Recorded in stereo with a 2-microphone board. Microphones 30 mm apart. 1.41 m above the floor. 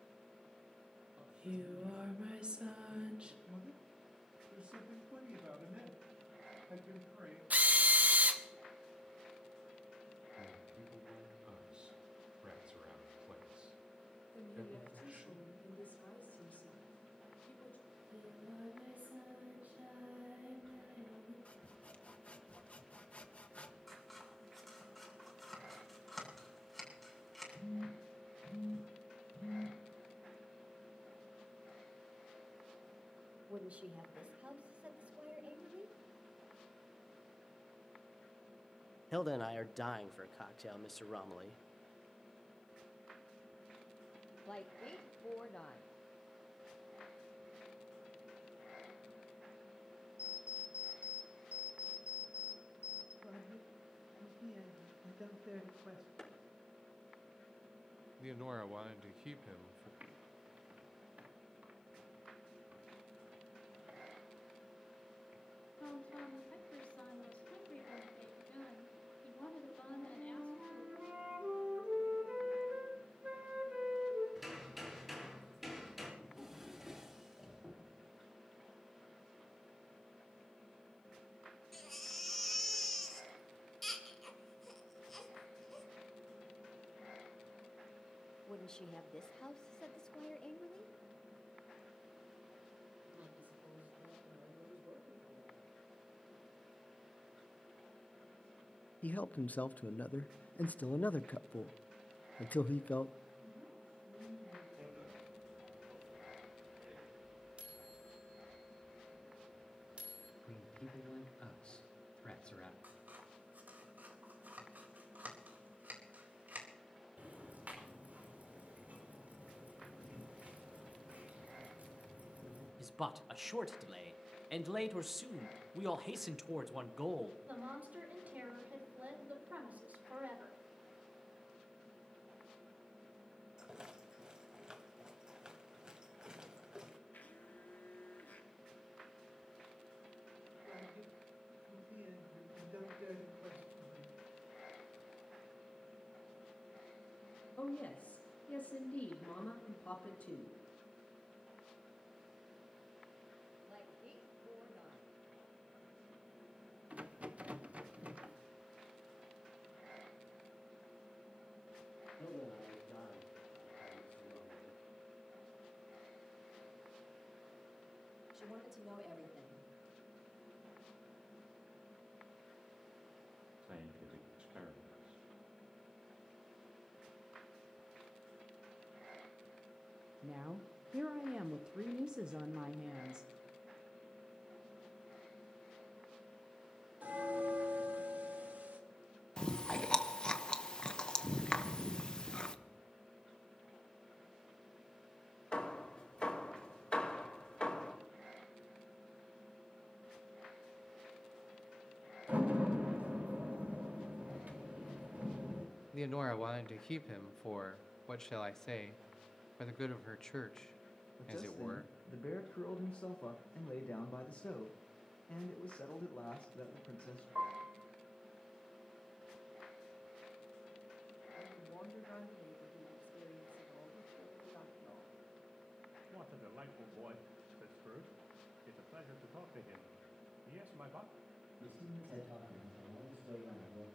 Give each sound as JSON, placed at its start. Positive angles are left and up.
{"t": 1.2, "sound": "singing", "side_deg": -40, "distance_m": 2.0}
{"t": 3.5, "sound": "a man speaking", "side_deg": -45, "distance_m": 3.0}
{"t": 7.5, "sound": "a drill", "side_deg": -65, "distance_m": 1.6}
{"t": 10.4, "sound": "a man speaking", "side_deg": -30, "distance_m": 3.5}
{"t": 14.3, "sound": "a woman speaking", "side_deg": 55, "distance_m": 5.0}
{"t": 17.9, "sound": "singing", "side_deg": -65, "distance_m": 9.5}
{"t": 21.4, "sound": "sawing", "side_deg": 45, "distance_m": 1.5}
{"t": 23.9, "sound": "scissors", "side_deg": 0, "distance_m": 7.0}
{"t": 27.5, "sound": "a phone buzzing", "side_deg": 55, "distance_m": 4.0}
{"t": 33.5, "sound": "a woman speaking", "side_deg": -45, "distance_m": 1.6}
{"t": 39.1, "sound": "a man speaking", "side_deg": 10, "distance_m": 0.6}
{"t": 44.5, "sound": "a woman speaking", "side_deg": 30, "distance_m": 0.9}
{"t": 50.2, "sound": "an alarm clock", "side_deg": -50, "distance_m": 2.0}
{"t": 53.2, "sound": "a man speaking", "side_deg": -20, "distance_m": 1.7}
{"t": 56.2, "sound": "a clap", "side_deg": 25, "distance_m": 4.5}
{"t": 58.2, "sound": "a man speaking", "side_deg": -15, "distance_m": 0.5}
{"t": 60.0, "sound": "typing on a keyboard", "side_deg": -65, "distance_m": 2.5}
{"t": 65.8, "sound": "a woman speaking", "side_deg": 45, "distance_m": 3.5}
{"t": 69.9, "sound": "a flute", "side_deg": -40, "distance_m": 5.5}
{"t": 74.3, "sound": "hammering", "side_deg": -10, "distance_m": 8.5}
{"t": 76.2, "sound": "a drawer", "side_deg": -20, "distance_m": 2.5}
{"t": 81.7, "sound": "a baby crying", "side_deg": 5, "distance_m": 2.5}
{"t": 88.5, "sound": "a woman speaking", "side_deg": 20, "distance_m": 0.9}
{"t": 93.0, "sound": "a woman speaking", "side_deg": -70, "distance_m": 5.5}
{"t": 99.0, "sound": "a man speaking", "side_deg": 60, "distance_m": 0.5}
{"t": 103.4, "sound": "a woman speaking", "side_deg": -80, "distance_m": 9.5}
{"t": 104.8, "sound": "a bicycle bell", "side_deg": -45, "distance_m": 7.0}
{"t": 110.4, "sound": "a man speaking", "side_deg": 40, "distance_m": 3.5}
{"t": 112.8, "sound": "scissors", "side_deg": -75, "distance_m": 3.5}
{"t": 117.2, "sound": "ticking", "side_deg": -60, "distance_m": 5.5}
{"t": 122.8, "sound": "a man speaking", "side_deg": -10, "distance_m": 1.0}
{"t": 127.5, "sound": "a woman speaking", "side_deg": -55, "distance_m": 5.0}
{"t": 133.6, "sound": "a rattle", "side_deg": -25, "distance_m": 1.9}
{"t": 137.1, "sound": "a blender", "side_deg": 80, "distance_m": 2.5}
{"t": 140.7, "sound": "a man speaking", "side_deg": -80, "distance_m": 5.5}
{"t": 147.6, "sound": "a woman speaking", "side_deg": 65, "distance_m": 2.5}
{"t": 153.7, "sound": "a woman speaking", "side_deg": -40, "distance_m": 2.5}
{"t": 156.9, "sound": "a rattle", "side_deg": -45, "distance_m": 1.0}
{"t": 162.2, "sound": "a man speaking", "side_deg": 85, "distance_m": 3.0}
{"t": 168.3, "sound": "a woman speaking", "side_deg": -10, "distance_m": 3.5}
{"t": 173.6, "sound": "a man speaking", "side_deg": -45, "distance_m": 1.6}
{"t": 180.2, "sound": "a woman speaking", "side_deg": -25, "distance_m": 0.7}
{"t": 187.0, "sound": "a bell", "side_deg": -65, "distance_m": 2.0}
{"t": 189.4, "sound": "chewing", "side_deg": 30, "distance_m": 1.0}
{"t": 195.5, "sound": "hammering", "side_deg": 30, "distance_m": 3.0}
{"t": 202.3, "sound": "a door slam", "side_deg": -65, "distance_m": 4.5}
{"t": 205.9, "sound": "a man speaking", "side_deg": 15, "distance_m": 0.7}
{"t": 211.2, "sound": "a man speaking", "side_deg": 50, "distance_m": 1.3}
{"t": 217.3, "sound": "a piano", "side_deg": -55, "distance_m": 6.5}
{"t": 221.3, "sound": "a woman speaking", "side_deg": 75, "distance_m": 2.5}
{"t": 226.1, "sound": "a man speaking", "side_deg": -85, "distance_m": 1.3}
{"t": 231.6, "sound": "a man speaking", "side_deg": -90, "distance_m": 9.0}